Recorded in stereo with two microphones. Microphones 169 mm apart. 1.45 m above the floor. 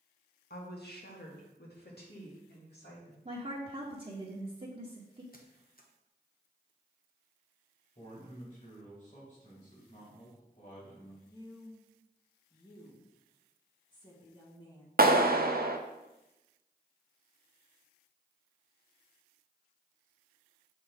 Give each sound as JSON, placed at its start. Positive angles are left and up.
{"t": 0.5, "sound": "a woman speaking", "side_deg": 70, "distance_m": 1.2}
{"t": 3.2, "sound": "a woman speaking", "side_deg": -40, "distance_m": 1.1}
{"t": 5.3, "sound": "a squeak", "side_deg": 60, "distance_m": 0.8}
{"t": 8.0, "sound": "a man speaking", "side_deg": 50, "distance_m": 2.5}
{"t": 11.2, "sound": "a woman speaking", "side_deg": 25, "distance_m": 1.9}
{"t": 15.0, "sound": "a clap", "side_deg": -65, "distance_m": 0.6}